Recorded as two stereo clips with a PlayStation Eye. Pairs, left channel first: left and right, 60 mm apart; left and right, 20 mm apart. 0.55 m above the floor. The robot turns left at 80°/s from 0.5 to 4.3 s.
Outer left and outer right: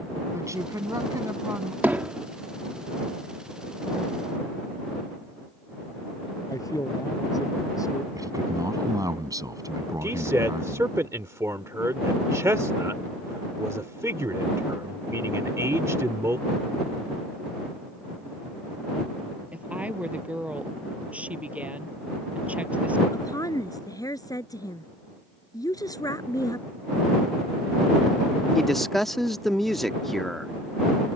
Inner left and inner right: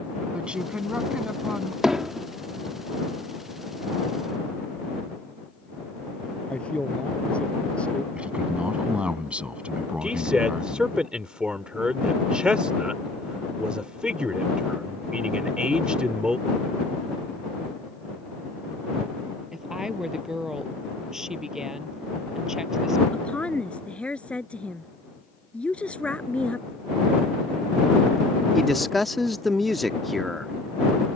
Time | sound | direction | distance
0.3 | a woman speaking | 60° right | ?
1.8 | hammering | 30° right (ahead or behind) | ?
6.5 | a man speaking | 75° left (ahead or behind) | ?
8.2 | a man speaking | 80° right | ?
10.0 | a man speaking | 60° right (ahead or behind) | ?
19.5 | a woman speaking | 25° right (ahead or behind) | ?
23.1 | a woman speaking | 85° left | ?
28.6 | a man speaking | 5° left (ahead or behind) | ?